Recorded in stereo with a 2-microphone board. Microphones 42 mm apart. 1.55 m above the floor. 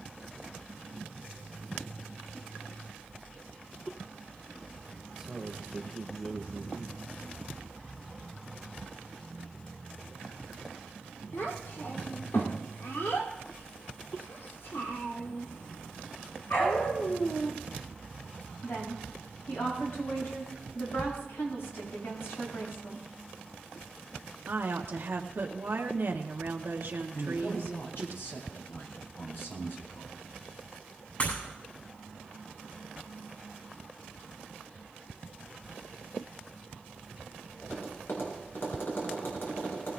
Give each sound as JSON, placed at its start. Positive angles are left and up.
{"t": 5.2, "sound": "a man speaking", "side_deg": -10, "distance_m": 2.5}
{"t": 11.3, "sound": "a child speaking", "side_deg": 75, "distance_m": 3.0}
{"t": 16.5, "sound": "a dog barking", "side_deg": 75, "distance_m": 5.0}
{"t": 18.6, "sound": "a woman speaking", "side_deg": 90, "distance_m": 6.0}
{"t": 24.5, "sound": "a woman speaking", "side_deg": -70, "distance_m": 1.1}
{"t": 27.1, "sound": "a man speaking", "side_deg": 75, "distance_m": 4.5}
{"t": 31.2, "sound": "breaking glass", "side_deg": 45, "distance_m": 9.0}
{"t": 37.6, "sound": "tapping", "side_deg": 75, "distance_m": 7.0}